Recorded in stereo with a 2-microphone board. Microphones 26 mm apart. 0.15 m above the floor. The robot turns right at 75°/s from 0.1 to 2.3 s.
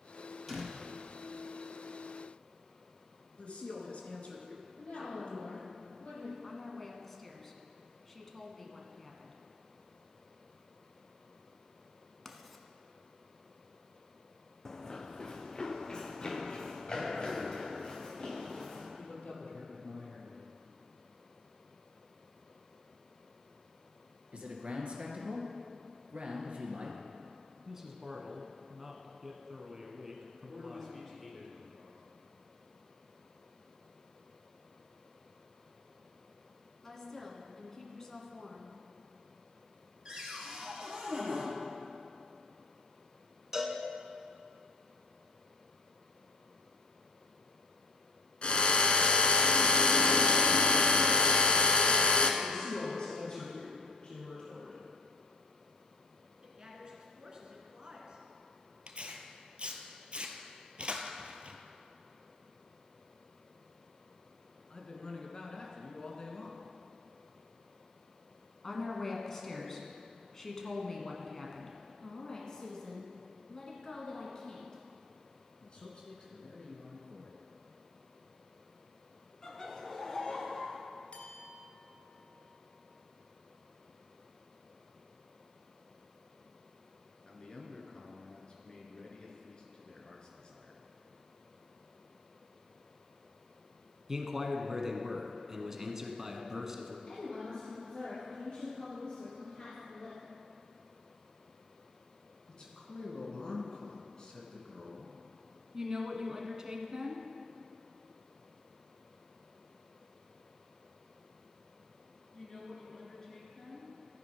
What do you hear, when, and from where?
0.5 s a door slam: 10° left (ahead or behind), 2 m; by 0.8 s 10° right (ahead or behind), 2 m
3.4 s a woman speaking: 50° left (ahead or behind), 1.9 m
4.8 s a woman speaking: 60° left (ahead or behind), 4 m
6.4 s a woman speaking: 10° left (ahead or behind), 1.1 m
12.2 s writing: 5° left (ahead or behind), 0.9 m
14.7 s running footsteps: 20° left (ahead or behind), 0.5 m; by 18.9 s 35° left (ahead or behind), 3.5 m
19.0 s a man speaking: 70° left (ahead or behind), 2.5 m
24.3 s a man speaking: 55° right (ahead or behind), 2 m
27.6 s a man speaking: 15° right (ahead or behind), 1.2 m
30.5 s a man speaking: 10° left (ahead or behind), 3.5 m
36.8 s a woman speaking: 20° left (ahead or behind), 1.4 m
40.0 s a cupboard door: 30° right (ahead or behind), 2.5 m
43.5 s a cowbell: 20° right (ahead or behind), 1.0 m
48.4 s a drill: 50° left (ahead or behind), 0.9 m
52.4 s a woman speaking: 30° left (ahead or behind), 3.5 m
56.4 s a woman speaking: 35° right (ahead or behind), 2 m
58.9 s tearing paper: 45° right (ahead or behind), 0.9 m
64.7 s a man speaking: 30° left (ahead or behind), 1.2 m
68.6 s a woman speaking: 15° left (ahead or behind), 1.2 m
72.0 s a woman speaking: 25° left (ahead or behind), 1.7 m
75.6 s a man speaking: 40° left (ahead or behind), 1.9 m
79.4 s laughter: 20° left (ahead or behind), 1.4 m
81.1 s a clink: 40° left (ahead or behind), 1.8 m
87.2 s a man speaking: 35° left (ahead or behind), 1.8 m
94.1 s a man speaking: 20° right (ahead or behind), 1.1 m
97.1 s a woman speaking: 40° left (ahead or behind), 2.5 m
102.5 s a man speaking: 35° left (ahead or behind), 1.9 m
105.7 s a woman speaking: 30° right (ahead or behind), 1.2 m
112.3 s a woman speaking: 25° left (ahead or behind), 2.5 m